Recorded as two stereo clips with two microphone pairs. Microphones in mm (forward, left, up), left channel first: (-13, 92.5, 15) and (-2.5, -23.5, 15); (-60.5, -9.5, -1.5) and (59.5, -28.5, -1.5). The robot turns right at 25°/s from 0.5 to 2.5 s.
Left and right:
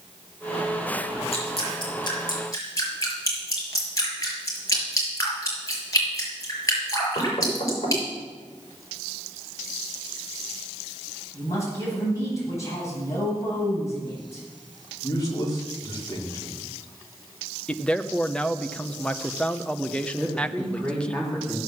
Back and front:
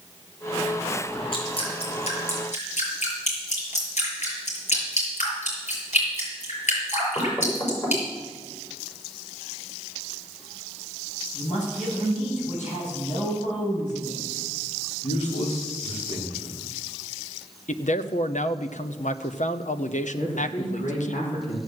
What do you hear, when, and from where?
1.3 s dripping: 125° left, 6 m; by 8.0 s 155° left, 6 m
7.2 s knocking: 125° left, 6.5 m
11.3 s a man speaking: 160° left, 10 m
15.0 s a man speaking: 155° left, 4 m
17.7 s a man speaking: 175° left, 0.9 m
20.2 s a man speaking: straight behind, 4.5 m